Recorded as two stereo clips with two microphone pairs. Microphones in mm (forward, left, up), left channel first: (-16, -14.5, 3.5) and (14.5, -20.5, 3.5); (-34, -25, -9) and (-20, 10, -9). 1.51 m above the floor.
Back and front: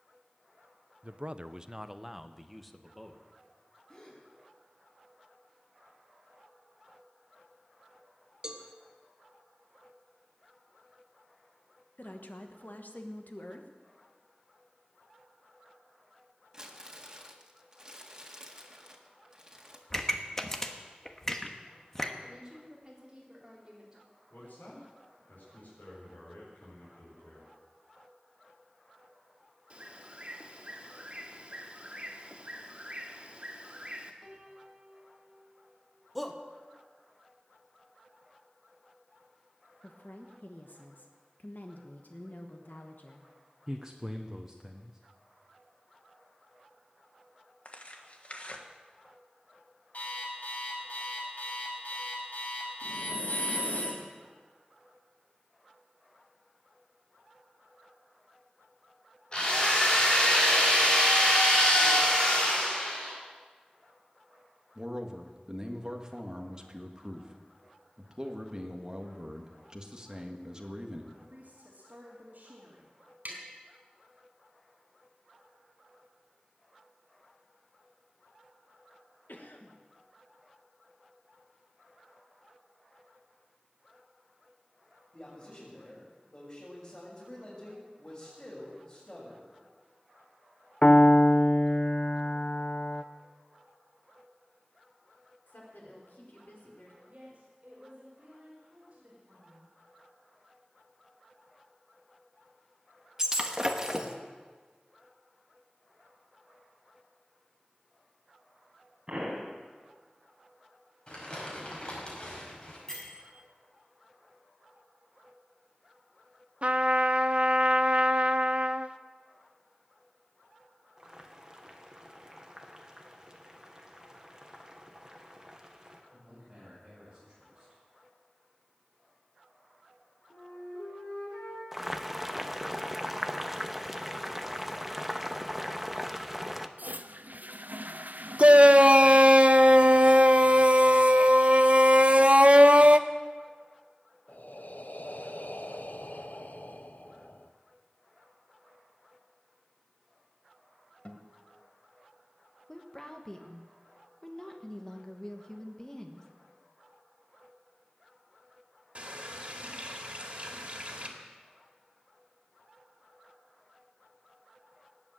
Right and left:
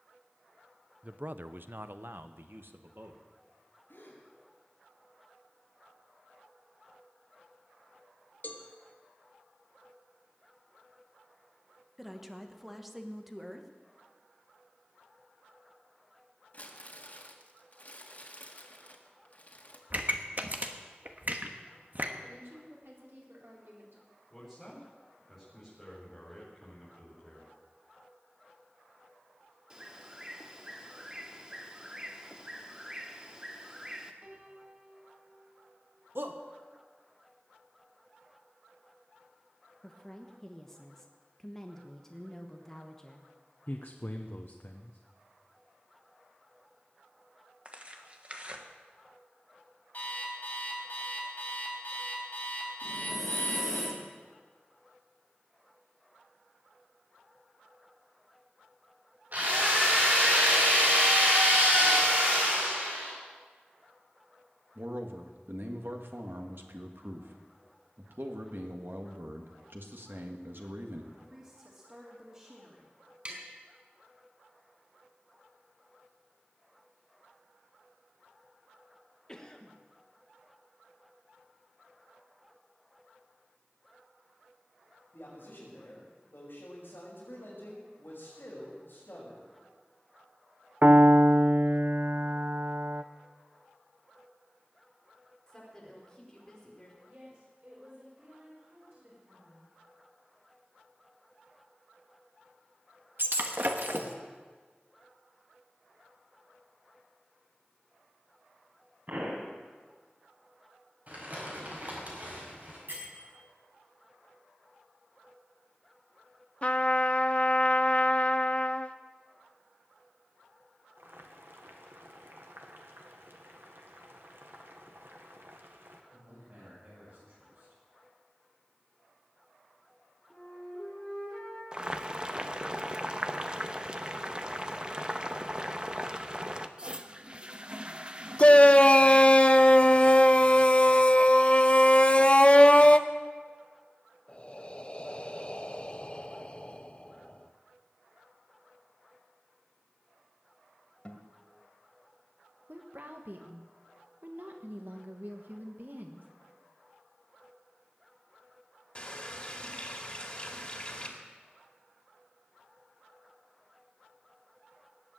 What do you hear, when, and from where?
1.0 s a man speaking: 20° left, 0.5 m; by 3.2 s 85° left, 1.4 m
3.9 s a gasp: 130° right, 4.5 m
8.4 s a cowbell: 70° right, 1.3 m
12.0 s a woman speaking: 155° left, 1.4 m
16.5 s crumpling: 75° right, 1.6 m
19.9 s a pop: 95° left, 1.2 m
22.2 s a woman speaking: 55° left, 4 m
24.3 s a man speaking: 165° left, 5 m
29.7 s a bird: 10° left, 1.3 m
34.2 s a piano: 40° left, 1.7 m
36.1 s a shout: 80° left, 1.4 m
39.8 s a woman speaking: 170° left, 1.1 m
43.7 s a man speaking: 90° right, 1.0 m
47.6 s tearing paper: 125° left, 1.3 m
49.9 s an alarm clock: 155° right, 5.5 m
52.8 s breathing: 155° left, 2.5 m
59.3 s a drill: 110° left, 6 m
64.8 s a man speaking: 55° left, 1.7 m
71.1 s a woman speaking: 15° left, 2.5 m
73.2 s tapping: 15° left, 4 m
79.3 s a cough: 175° left, 1.9 m
85.1 s a man speaking: 135° right, 5.5 m
90.8 s a piano: 115° left, 0.5 m
95.5 s a woman speaking: 175° left, 4.5 m
97.0 s a woman speaking: 45° left, 5 m
103.2 s breaking glass: 55° left, 1.3 m
109.1 s a pop: 45° left, 4 m
111.1 s crumpling: 115° left, 5 m
112.9 s a bell: 95° left, 6 m
116.6 s a trumpet: 60° right, 0.5 m
121.0 s boiling: 60° left, 1.5 m
126.1 s a man speaking: 55° left, 8.5 m
130.3 s a flute: 175° left, 7 m
131.7 s boiling: 55° left, 0.8 m
136.8 s a toilet flushing: 5° left, 0.5 m
138.4 s a shout: 55° right, 0.8 m
144.3 s breathing: 170° right, 0.7 m
151.1 s a guitar: 155° right, 1.8 m
152.7 s a woman speaking: 100° left, 1.3 m
158.9 s a running tap: 55° right, 2 m